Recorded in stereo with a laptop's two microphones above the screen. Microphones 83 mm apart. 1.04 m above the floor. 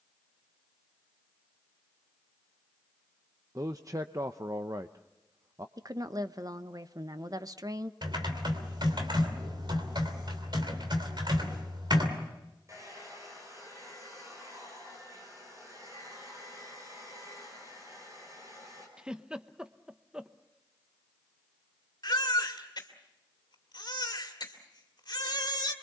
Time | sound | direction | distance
3.5 | a man speaking | 40° right (ahead or behind) | 0.7 m
5.8 | a woman speaking | 45° right (ahead or behind) | 0.9 m
8.0 | typing on a keyboard | 65° right (ahead or behind) | 2.5 m
12.7 | a hair dryer | 40° right (ahead or behind) | 5 m
19.0 | a giggle | 10° right (ahead or behind) | 0.8 m
22.0 | a baby crying | 55° left (ahead or behind) | 2 m